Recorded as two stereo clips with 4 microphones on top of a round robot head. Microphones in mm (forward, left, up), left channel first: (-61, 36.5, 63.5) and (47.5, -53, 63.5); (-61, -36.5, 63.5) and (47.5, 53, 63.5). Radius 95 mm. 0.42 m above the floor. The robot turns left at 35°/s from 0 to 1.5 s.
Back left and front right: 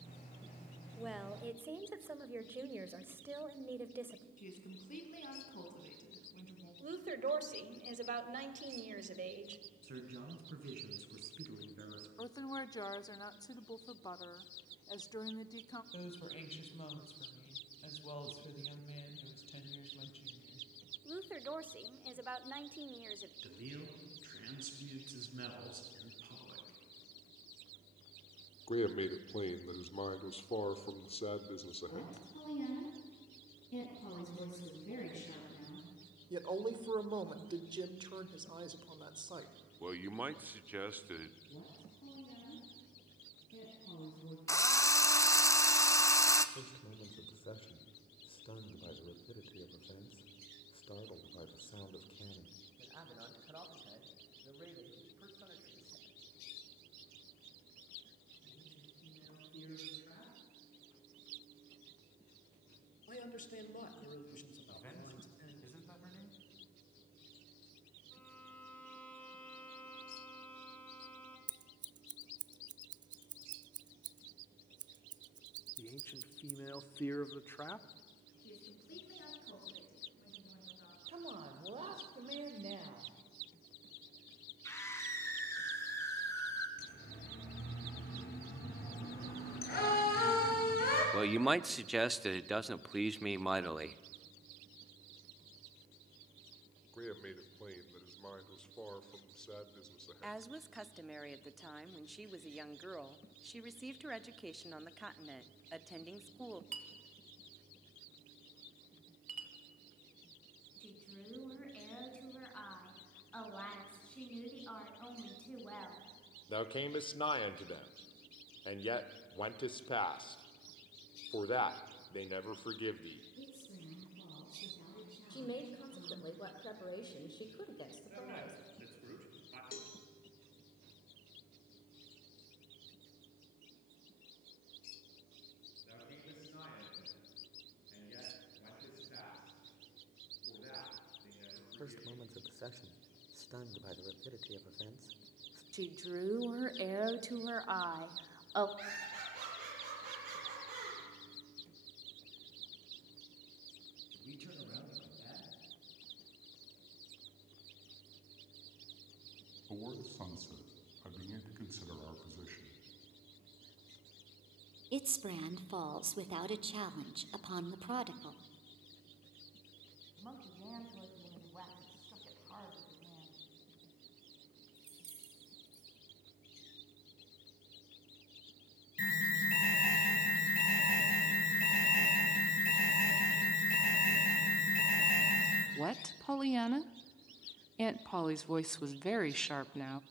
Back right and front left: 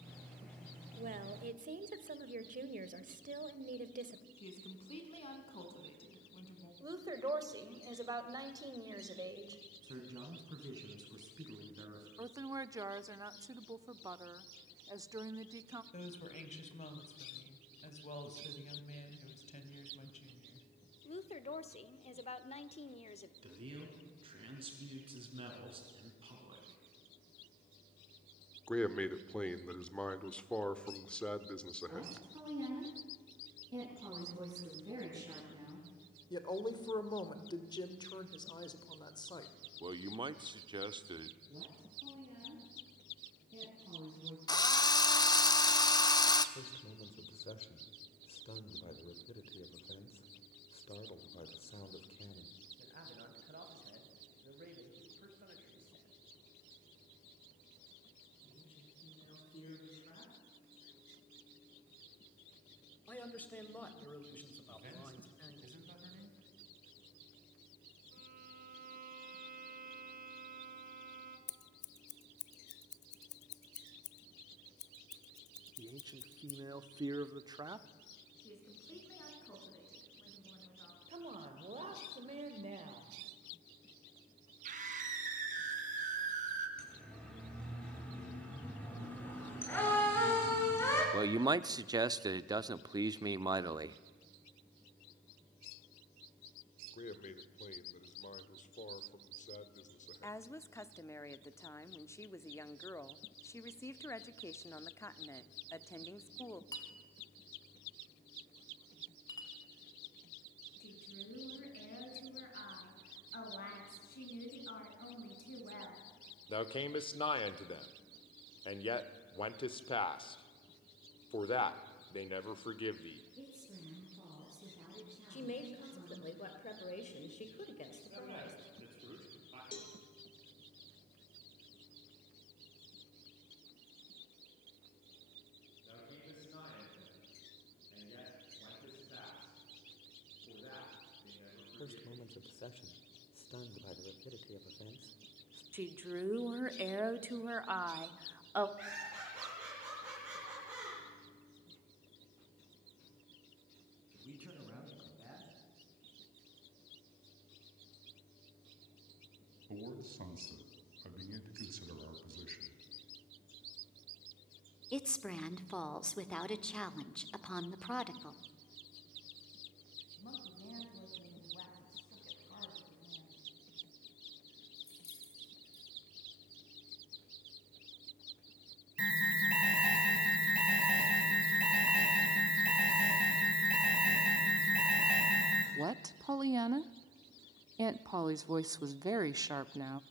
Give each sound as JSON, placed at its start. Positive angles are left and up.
{"t": 1.0, "sound": "a woman speaking", "azimuth_deg": 55, "distance_m": 1.8}
{"t": 4.4, "sound": "a woman speaking", "azimuth_deg": 170, "distance_m": 4.5}
{"t": 6.8, "sound": "a woman speaking", "azimuth_deg": -25, "distance_m": 2.5}
{"t": 9.8, "sound": "a man speaking", "azimuth_deg": -25, "distance_m": 5.5}
{"t": 12.2, "sound": "a woman speaking", "azimuth_deg": 90, "distance_m": 1.1}
{"t": 15.9, "sound": "a woman speaking", "azimuth_deg": -175, "distance_m": 3.5}
{"t": 21.1, "sound": "a woman speaking", "azimuth_deg": -115, "distance_m": 1.4}
{"t": 23.4, "sound": "a man speaking", "azimuth_deg": -15, "distance_m": 6.0}
{"t": 28.7, "sound": "a man speaking", "azimuth_deg": 140, "distance_m": 1.5}
{"t": 31.9, "sound": "a woman speaking", "azimuth_deg": 105, "distance_m": 9.0}
{"t": 36.3, "sound": "a woman speaking", "azimuth_deg": -90, "distance_m": 2.0}
{"t": 39.8, "sound": "a man speaking", "azimuth_deg": 30, "distance_m": 1.3}
{"t": 41.5, "sound": "a woman speaking", "azimuth_deg": 95, "distance_m": 7.0}
{"t": 44.5, "sound": "a drill", "azimuth_deg": -170, "distance_m": 1.4}
{"t": 46.5, "sound": "a man speaking", "azimuth_deg": 180, "distance_m": 2.5}
{"t": 52.8, "sound": "a man speaking", "azimuth_deg": 30, "distance_m": 3.0}
{"t": 58.4, "sound": "a man speaking", "azimuth_deg": 170, "distance_m": 7.0}
{"t": 63.1, "sound": "a man speaking", "azimuth_deg": 140, "distance_m": 3.0}
{"t": 64.7, "sound": "a man speaking", "azimuth_deg": 65, "distance_m": 4.0}
{"t": 68.1, "sound": "a violin", "azimuth_deg": 60, "distance_m": 3.0}
{"t": 71.5, "sound": "scissors", "azimuth_deg": -100, "distance_m": 0.5}
{"t": 75.8, "sound": "a man speaking", "azimuth_deg": 75, "distance_m": 1.1}
{"t": 78.4, "sound": "a woman speaking", "azimuth_deg": 150, "distance_m": 7.0}
{"t": 81.1, "sound": "a woman speaking", "azimuth_deg": 0, "distance_m": 2.5}
{"t": 84.6, "sound": "a scream", "azimuth_deg": 70, "distance_m": 4.5}
{"t": 86.8, "sound": "a siren", "azimuth_deg": 135, "distance_m": 8.5}
{"t": 91.1, "sound": "a man speaking", "azimuth_deg": 50, "distance_m": 0.9}
{"t": 96.9, "sound": "a man speaking", "azimuth_deg": -135, "distance_m": 1.9}
{"t": 100.2, "sound": "a woman speaking", "azimuth_deg": -130, "distance_m": 1.1}
{"t": 106.7, "sound": "a clink", "azimuth_deg": -75, "distance_m": 2.5}
{"t": 110.8, "sound": "a woman speaking", "azimuth_deg": -135, "distance_m": 6.0}
{"t": 116.5, "sound": "a man speaking", "azimuth_deg": 180, "distance_m": 1.4}
{"t": 123.4, "sound": "a woman speaking", "azimuth_deg": 120, "distance_m": 8.0}
{"t": 125.3, "sound": "a woman speaking", "azimuth_deg": -165, "distance_m": 2.5}
{"t": 128.1, "sound": "a man speaking", "azimuth_deg": -15, "distance_m": 8.0}
{"t": 129.7, "sound": "a cowbell", "azimuth_deg": 160, "distance_m": 4.0}
{"t": 135.8, "sound": "a man speaking", "azimuth_deg": 165, "distance_m": 8.0}
{"t": 141.8, "sound": "a man speaking", "azimuth_deg": -105, "distance_m": 1.6}
{"t": 145.7, "sound": "a woman speaking", "azimuth_deg": -20, "distance_m": 1.4}
{"t": 148.8, "sound": "laughter", "azimuth_deg": -40, "distance_m": 8.5}
{"t": 154.1, "sound": "a man speaking", "azimuth_deg": -40, "distance_m": 6.5}
{"t": 159.7, "sound": "a man speaking", "azimuth_deg": 35, "distance_m": 3.0}
{"t": 164.9, "sound": "a woman speaking", "azimuth_deg": -60, "distance_m": 1.3}
{"t": 170.2, "sound": "a woman speaking", "azimuth_deg": -120, "distance_m": 3.5}
{"t": 174.8, "sound": "keys jangling", "azimuth_deg": -75, "distance_m": 8.0}
{"t": 179.0, "sound": "an alarm", "azimuth_deg": 120, "distance_m": 6.0}
{"t": 185.8, "sound": "a woman speaking", "azimuth_deg": 60, "distance_m": 0.8}